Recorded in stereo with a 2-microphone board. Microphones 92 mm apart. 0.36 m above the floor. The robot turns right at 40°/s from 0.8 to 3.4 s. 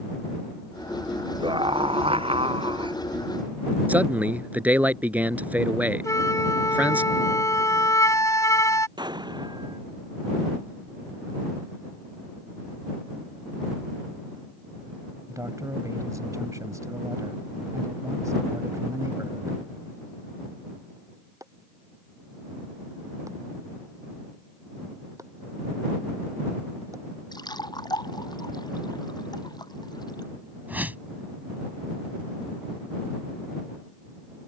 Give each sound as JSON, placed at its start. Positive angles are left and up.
{"t": 1.4, "sound": "a scream", "azimuth_deg": -120}
{"t": 3.9, "sound": "a man speaking", "side_deg": -15}
{"t": 6.0, "sound": "a flute", "side_deg": 40}
{"t": 9.0, "sound": "an explosion", "side_deg": -50}
{"t": 15.3, "sound": "a man speaking", "side_deg": -35}
{"t": 21.4, "sound": "chopping", "side_deg": -35}
{"t": 27.3, "sound": "a splash", "side_deg": 50}
{"t": 30.7, "sound": "a whoosh", "side_deg": -20}